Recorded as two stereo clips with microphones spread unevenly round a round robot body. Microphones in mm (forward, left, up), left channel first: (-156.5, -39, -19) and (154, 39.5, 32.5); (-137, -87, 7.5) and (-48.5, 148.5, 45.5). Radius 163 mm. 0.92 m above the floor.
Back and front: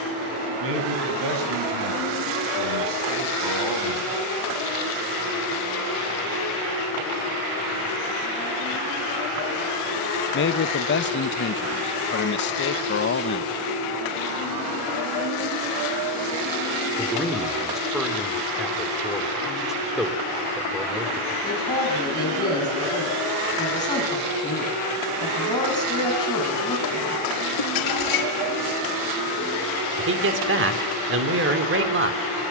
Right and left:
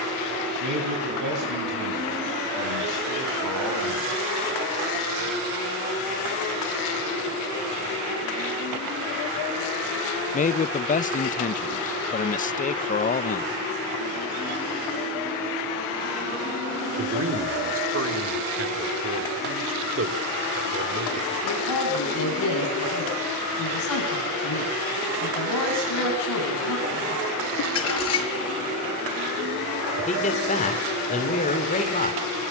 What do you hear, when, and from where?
0.6 s a man speaking: 45° left, 7 m
10.3 s a man speaking: 145° right, 0.7 m
17.0 s a man speaking: 105° left, 3 m
21.4 s a man speaking: 90° right, 9 m
27.6 s crumpling: 135° right, 5.5 m
30.0 s a man speaking: 45° right, 3 m